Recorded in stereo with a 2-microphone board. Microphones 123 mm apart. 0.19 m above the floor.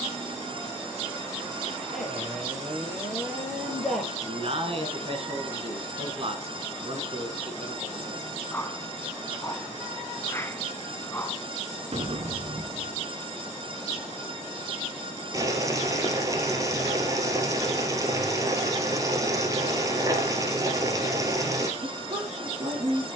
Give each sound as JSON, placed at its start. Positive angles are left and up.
{"t": 1.9, "sound": "a man speaking", "side_deg": 0, "distance_m": 3.5}
{"t": 4.2, "sound": "a man speaking", "side_deg": -50, "distance_m": 2.5}
{"t": 8.5, "sound": "a whoosh", "side_deg": 20, "distance_m": 0.9}
{"t": 11.9, "sound": "an explosion", "side_deg": -60, "distance_m": 1.1}
{"t": 15.3, "sound": "boiling", "side_deg": -30, "distance_m": 2.0}
{"t": 21.8, "sound": "a woman speaking", "side_deg": -45, "distance_m": 2.0}